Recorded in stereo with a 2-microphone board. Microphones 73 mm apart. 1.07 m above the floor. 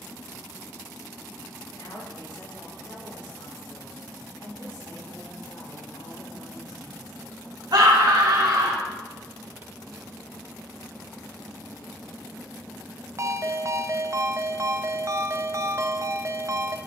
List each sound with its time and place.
1.7 s a woman speaking: 80° left, 3.5 m
7.7 s a scream: 85° right, 2.5 m
13.2 s a ringtone: 40° right (ahead or behind), 0.6 m